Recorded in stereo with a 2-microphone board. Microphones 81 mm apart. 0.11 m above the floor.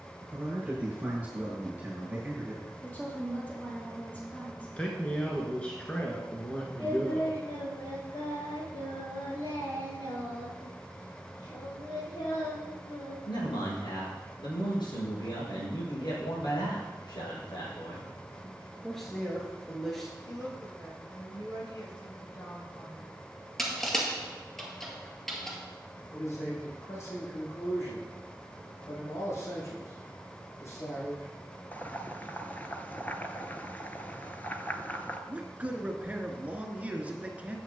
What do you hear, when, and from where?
0.3 s a man speaking: 20° right (ahead or behind), 4.5 m
2.8 s a woman speaking: 20° left (ahead or behind), 3.5 m
4.8 s a man speaking: 15° left (ahead or behind), 1.4 m
6.8 s singing: 65° left (ahead or behind), 4.5 m
13.3 s a man speaking: 70° left (ahead or behind), 5 m
18.4 s a man speaking: 5° left (ahead or behind), 1.9 m
20.3 s a woman speaking: 50° left (ahead or behind), 3 m
23.6 s crushing: centre (ahead or behind), 2 m
26.1 s a man speaking: 40° left (ahead or behind), 5.5 m
31.7 s boiling: 20° left (ahead or behind), 0.7 m
35.3 s a man speaking: 20° right (ahead or behind), 1.2 m